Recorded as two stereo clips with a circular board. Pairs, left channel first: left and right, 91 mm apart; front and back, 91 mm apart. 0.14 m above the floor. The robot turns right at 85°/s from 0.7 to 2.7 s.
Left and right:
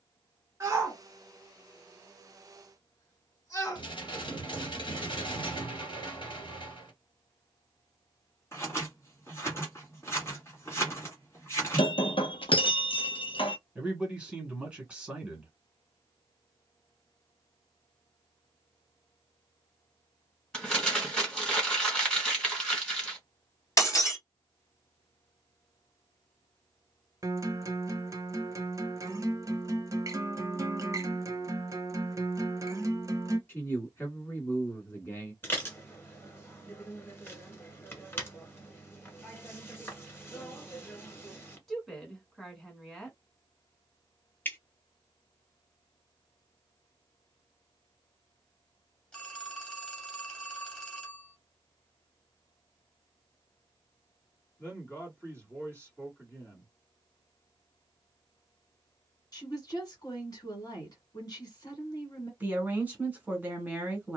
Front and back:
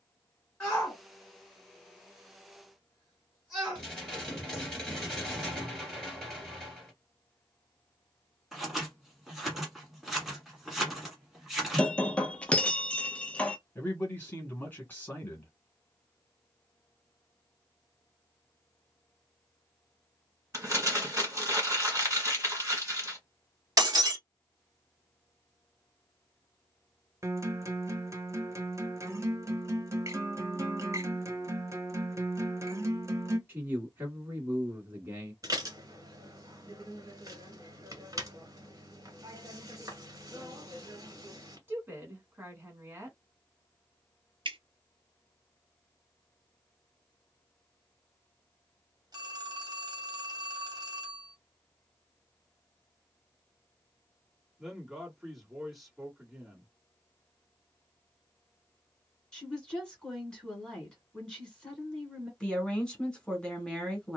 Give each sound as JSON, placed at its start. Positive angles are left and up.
{"t": 0.6, "sound": "a shout", "azimuth_deg": -80, "distance_m": 2.0}
{"t": 3.8, "sound": "dishes clattering", "azimuth_deg": 80, "distance_m": 1.7}
{"t": 8.5, "sound": "scissors", "azimuth_deg": 95, "distance_m": 1.2}
{"t": 11.8, "sound": "breaking glass", "azimuth_deg": 75, "distance_m": 0.6}
{"t": 13.8, "sound": "a man speaking", "azimuth_deg": -30, "distance_m": 1.2}
{"t": 20.5, "sound": "crumpling", "azimuth_deg": 160, "distance_m": 1.9}
{"t": 23.8, "sound": "breaking glass", "azimuth_deg": 140, "distance_m": 1.3}
{"t": 27.2, "sound": "a guitar", "azimuth_deg": -135, "distance_m": 0.7}
{"t": 33.5, "sound": "a man speaking", "azimuth_deg": 130, "distance_m": 1.1}
{"t": 35.4, "sound": "dishes clattering", "azimuth_deg": 145, "distance_m": 1.4}
{"t": 41.7, "sound": "a woman speaking", "azimuth_deg": 170, "distance_m": 1.2}
{"t": 44.5, "sound": "dripping", "azimuth_deg": 160, "distance_m": 0.7}
{"t": 49.1, "sound": "a phone ringing", "azimuth_deg": 170, "distance_m": 1.2}
{"t": 54.6, "sound": "a man speaking", "azimuth_deg": 95, "distance_m": 1.7}
{"t": 59.3, "sound": "a woman speaking", "azimuth_deg": 75, "distance_m": 2.0}
{"t": 62.4, "sound": "a woman speaking", "azimuth_deg": -60, "distance_m": 1.1}